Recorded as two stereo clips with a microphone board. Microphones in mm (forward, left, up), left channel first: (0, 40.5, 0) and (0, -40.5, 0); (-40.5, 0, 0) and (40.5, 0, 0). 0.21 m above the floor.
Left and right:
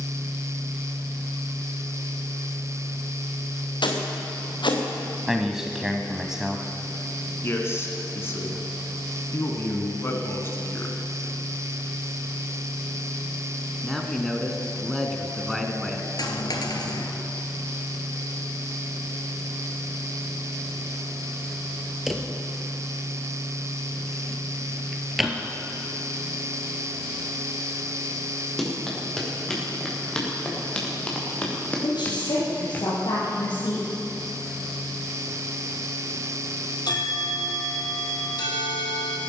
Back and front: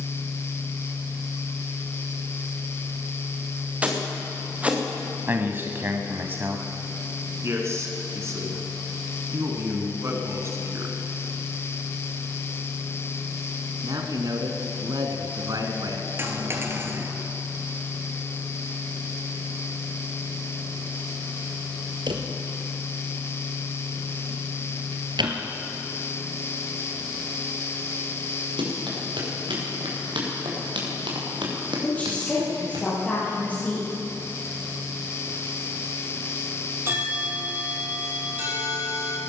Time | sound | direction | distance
3.8 | footsteps | 75° left | 3.5 m
5.3 | a man speaking | 15° right | 1.0 m
7.4 | a man speaking | 40° left | 2.5 m
13.8 | a man speaking | straight ahead | 1.8 m
16.2 | a dropped coin | 60° left | 1.8 m
22.1 | a drawer | 5° right | 1.7 m
28.6 | running footsteps | 5° left | 6.5 m
31.8 | a woman speaking | 110° left | 5.5 m
36.9 | a bell | 60° left | 3 m